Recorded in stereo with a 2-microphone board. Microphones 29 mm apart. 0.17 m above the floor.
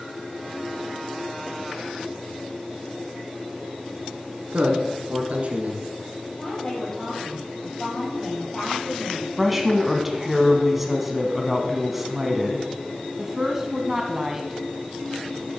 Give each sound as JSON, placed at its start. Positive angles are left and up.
{"t": 4.5, "sound": "a man speaking", "side_deg": -50, "distance_m": 1.9}
{"t": 6.4, "sound": "a woman speaking", "side_deg": 20, "distance_m": 5.5}
{"t": 9.4, "sound": "a woman speaking", "side_deg": -5, "distance_m": 1.7}
{"t": 13.2, "sound": "a woman speaking", "side_deg": -15, "distance_m": 1.1}